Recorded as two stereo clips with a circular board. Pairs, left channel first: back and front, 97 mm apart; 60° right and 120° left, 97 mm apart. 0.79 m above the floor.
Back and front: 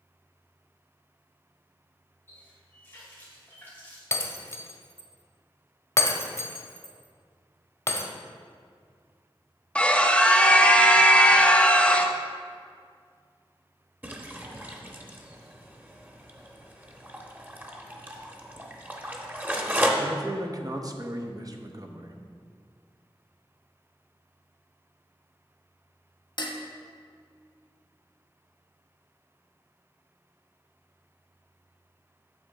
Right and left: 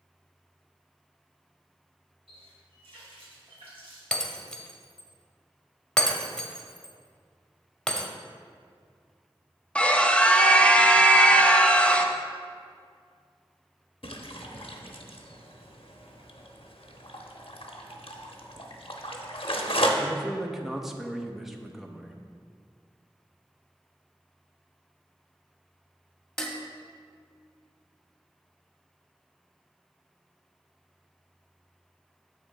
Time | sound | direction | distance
2.3 | a running tap | 110° left | 2.5 m
4.1 | breaking glass | 140° right | 0.7 m
9.8 | a scream | 120° right | 0.5 m
14.0 | a splash | 75° right | 0.7 m
20.0 | a man speaking | 35° left | 0.6 m
26.4 | dishes clattering | 145° right | 0.8 m